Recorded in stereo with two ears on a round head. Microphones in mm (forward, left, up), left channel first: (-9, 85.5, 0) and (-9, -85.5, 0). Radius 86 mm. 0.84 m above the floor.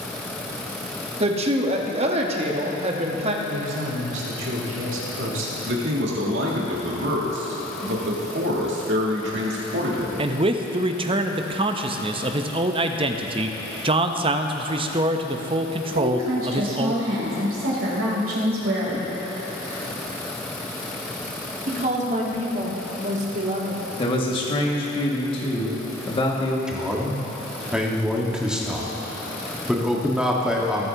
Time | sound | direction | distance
1.2 | a woman speaking | 30° right (ahead or behind) | 1.1 m
3.5 | a woman speaking | 75° right (ahead or behind) | 2.5 m
5.6 | a man speaking | 65° right (ahead or behind) | 2 m
10.2 | a man speaking | 25° right (ahead or behind) | 0.6 m
15.9 | a woman speaking | 75° right (ahead or behind) | 3.5 m
21.7 | a woman speaking | 40° right (ahead or behind) | 1.6 m
24.0 | a man speaking | 30° left (ahead or behind) | 1.7 m
26.7 | a man speaking | 5° right (ahead or behind) | 1.3 m